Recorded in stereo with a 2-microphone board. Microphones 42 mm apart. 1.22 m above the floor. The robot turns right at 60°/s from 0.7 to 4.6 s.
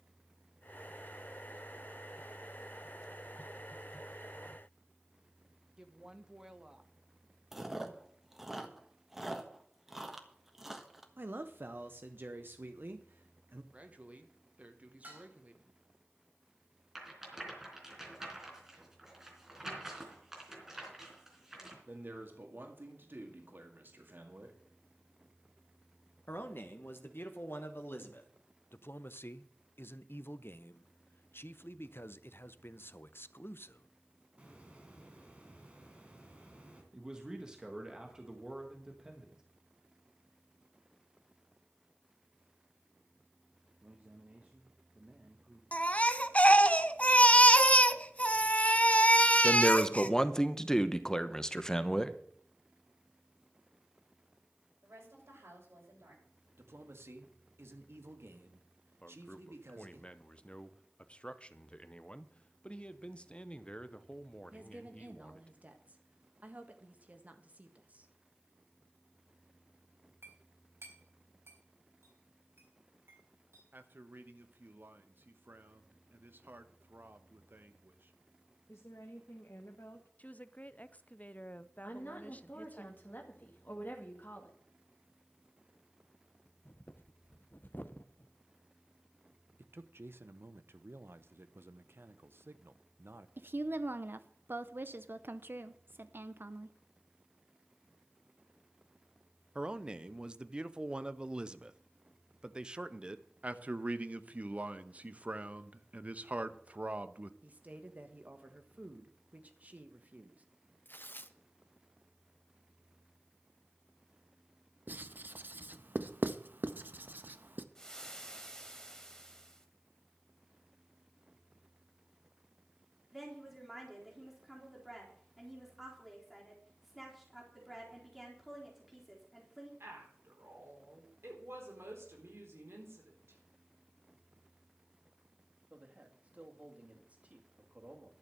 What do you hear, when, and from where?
5.8 s a woman speaking: 20° right (ahead or behind), 1.4 m
7.5 s chewing: 5° right (ahead or behind), 1.3 m
11.2 s a man speaking: 55° right (ahead or behind), 0.7 m
13.7 s a man speaking: 35° right (ahead or behind), 1.4 m
15.0 s dishes clattering: 45° right (ahead or behind), 4.5 m
16.9 s a rattle: 10° right (ahead or behind), 3.5 m
21.9 s a man speaking: 55° right (ahead or behind), 2.0 m
26.3 s a man speaking: 60° left (ahead or behind), 1.3 m
28.7 s a man speaking: 65° left (ahead or behind), 0.6 m
34.4 s a hiss: 30° right (ahead or behind), 2.5 m
36.9 s a man speaking: 20° right (ahead or behind), 1.6 m
43.8 s a man speaking: 35° right (ahead or behind), 1.5 m
45.7 s a baby crying: 35° left (ahead or behind), 0.7 m
49.4 s a man speaking: 15° left (ahead or behind), 0.8 m
54.8 s a woman speaking: 85° right, 6.5 m
56.6 s a man speaking: 75° right (ahead or behind), 1.4 m
59.0 s a man speaking: 25° left (ahead or behind), 0.8 m
64.5 s a woman speaking: 35° right (ahead or behind), 1.6 m
70.2 s a clink: 80° right, 4 m
73.7 s a man speaking: 55° right (ahead or behind), 1.2 m
78.7 s a woman speaking: 85° left, 1.2 m
80.2 s a woman speaking: 35° left (ahead or behind), 0.6 m
81.8 s a woman speaking: 50° left (ahead or behind), 1.8 m
86.5 s breathing: 50° left (ahead or behind), 0.7 m
89.6 s a man speaking: 65° right (ahead or behind), 0.7 m
93.4 s a woman speaking: 55° right (ahead or behind), 0.6 m
99.5 s a man speaking: 20° right (ahead or behind), 0.5 m
103.4 s a man speaking: 35° right (ahead or behind), 0.8 m
107.4 s a woman speaking: 40° right (ahead or behind), 1.3 m
110.8 s tearing paper: 55° left (ahead or behind), 0.7 m
114.9 s writing: 50° right (ahead or behind), 0.6 m
117.8 s frying: 15° left (ahead or behind), 1.3 m
123.1 s a woman speaking: centre (ahead or behind), 4 m
129.8 s a woman speaking: 80° right, 4 m
135.7 s a man speaking: 35° right (ahead or behind), 2 m